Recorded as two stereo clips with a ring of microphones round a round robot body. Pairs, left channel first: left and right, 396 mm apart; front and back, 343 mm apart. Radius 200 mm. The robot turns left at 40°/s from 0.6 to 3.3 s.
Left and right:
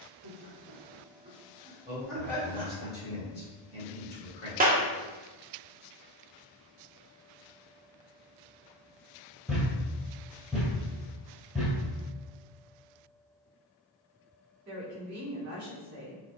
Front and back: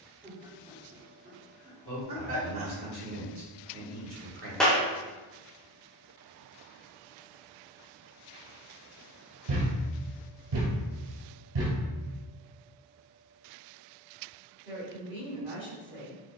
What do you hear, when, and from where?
0.2 s laughter: 120° right, 1.4 m; by 2.9 s 150° left, 1.4 m
1.9 s a man speaking: 165° right, 1.7 m; by 4.5 s 135° left, 1.7 m
4.6 s a clap: 85° right, 0.5 m
9.5 s a thud: straight behind, 1.0 m
14.7 s a woman speaking: 100° right, 1.7 m